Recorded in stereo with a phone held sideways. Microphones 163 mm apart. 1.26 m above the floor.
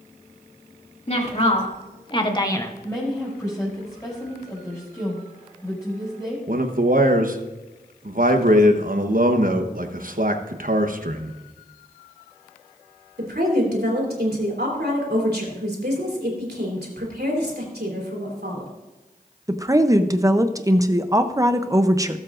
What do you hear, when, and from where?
1.1 s a woman speaking: 40° left (ahead or behind), 2.5 m; by 2.7 s 15° left (ahead or behind), 1.1 m
2.8 s a woman speaking: 20° left (ahead or behind), 5.5 m
6.5 s a man speaking: 60° right (ahead or behind), 1.0 m
13.2 s a woman speaking: 90° right, 3 m
19.5 s a woman speaking: 20° right (ahead or behind), 0.6 m